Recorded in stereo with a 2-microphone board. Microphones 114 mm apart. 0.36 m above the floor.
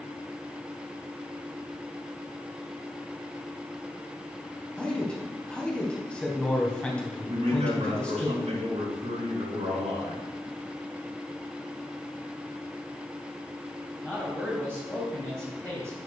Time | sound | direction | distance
4.8 | a man speaking | 10° left (ahead or behind) | 2.5 m
7.3 | a man speaking | 70° right (ahead or behind) | 3 m
14.0 | a man speaking | 10° left (ahead or behind) | 2.5 m